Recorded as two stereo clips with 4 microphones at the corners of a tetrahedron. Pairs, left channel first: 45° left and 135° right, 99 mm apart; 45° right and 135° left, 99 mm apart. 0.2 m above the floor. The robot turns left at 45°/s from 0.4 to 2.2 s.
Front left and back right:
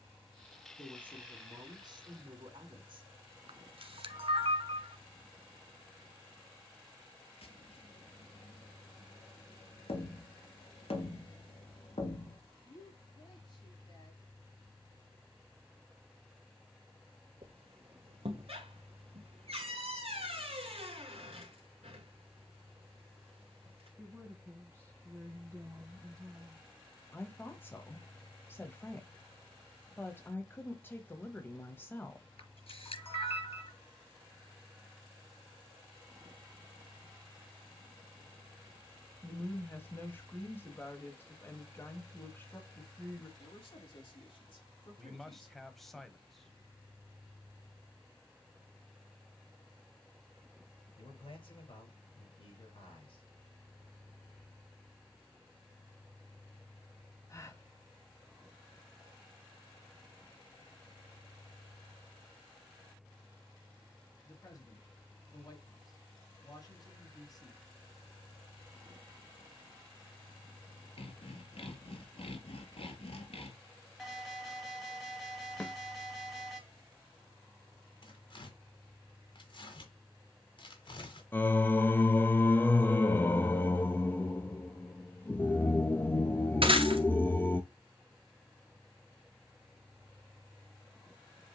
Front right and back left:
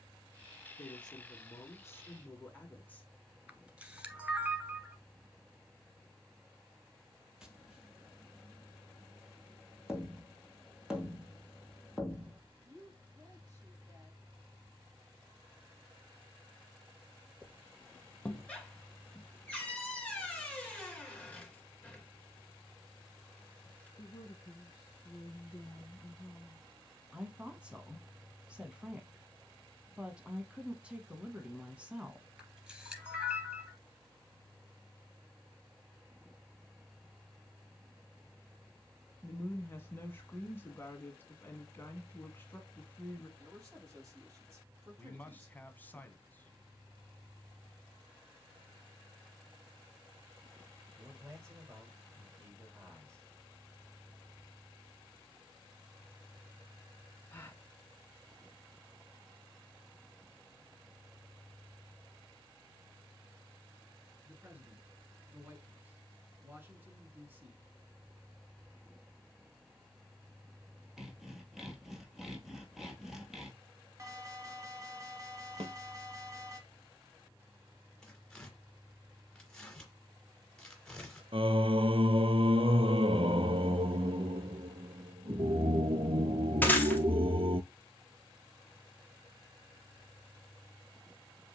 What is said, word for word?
Towards single modes and mobile adults. You what, she said. The Whitakers were dead and gone. I thought so, said Frank, but I couldn't take the liberty myself. The moon has no screens about it if any trying to obstruct the free Riverside associations. For we must have silence. They were glancing about with eager eyes. The President, the White House, Washington, D C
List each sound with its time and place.
0.8 s a woman speaking: 50° right, 2.5 m; by 3.1 s 115° right, 2.5 m
3.5 s a camera shutter: 150° right, 1.1 m
7.4 s tapping: 55° left, 2 m
12.6 s a woman speaking: 85° left, 4 m
17.4 s a squeak: 125° right, 1.9 m
24.0 s a woman speaking: 70° right, 1.4 m
27.1 s a woman speaking: 75° left, 1.0 m
32.4 s a camera shutter: 55° left, 5.5 m
39.2 s a woman speaking: 5° right, 1.6 m
43.4 s a man speaking: 80° left, 4.5 m
45.0 s a man speaking: 40° right, 1.0 m
51.0 s a man speaking: 75° left, 5 m
57.3 s a gasp: 10° left, 1.6 m
64.2 s a man speaking: 75° left, 2 m
71.0 s sawing: 50° left, 1.9 m
74.0 s an alarm: 130° left, 2.0 m
75.6 s a snare drum: 120° left, 0.9 m
78.0 s tearing paper: 40° left, 2.5 m
81.3 s singing: 115° left, 0.6 m
86.6 s breaking glass: 115° right, 1.6 m